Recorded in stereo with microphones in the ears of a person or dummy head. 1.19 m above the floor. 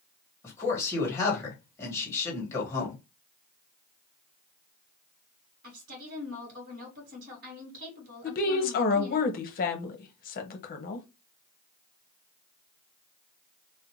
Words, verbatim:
Of course he would have her, and she shouldn't go home. I've studied and mulled over notebooks until I'm incapable. The bees are a worthy family, said the colonel.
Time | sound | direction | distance
0.4 | a man speaking | 15° left (ahead or behind) | 1.6 m
5.6 | a woman speaking | 60° right (ahead or behind) | 1.3 m
8.2 | a woman speaking | 45° left (ahead or behind) | 0.7 m